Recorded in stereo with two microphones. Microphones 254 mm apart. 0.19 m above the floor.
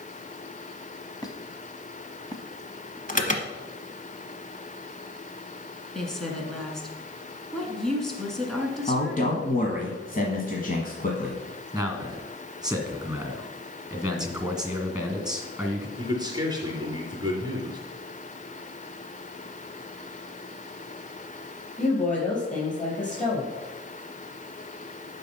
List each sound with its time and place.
1.2 s a squeak: 15° left (ahead or behind), 0.9 m
3.1 s an alarm: 30° left (ahead or behind), 1.0 m
6.0 s a woman speaking: centre (ahead or behind), 1.8 m
8.9 s a man speaking: 35° left (ahead or behind), 1.3 m
11.7 s a man speaking: 5° right (ahead or behind), 1.8 m
16.0 s a man speaking: 15° right (ahead or behind), 2.5 m
21.8 s a woman speaking: 30° left (ahead or behind), 4.5 m